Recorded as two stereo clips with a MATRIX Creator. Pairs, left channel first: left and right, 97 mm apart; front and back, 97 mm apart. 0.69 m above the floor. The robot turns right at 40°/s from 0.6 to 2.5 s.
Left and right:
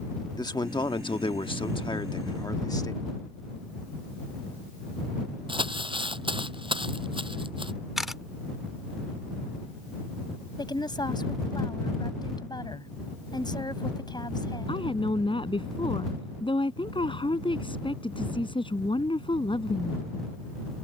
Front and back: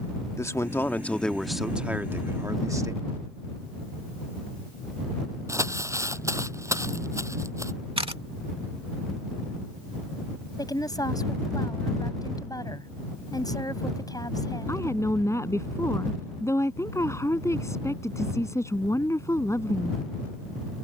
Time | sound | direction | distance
0.4 | a man speaking | 55° left | ?
5.5 | crumpling | 120° right | ?
8.0 | a camera shutter | straight behind | ?
10.6 | a woman speaking | 45° left | ?
14.7 | a woman speaking | 60° left | ?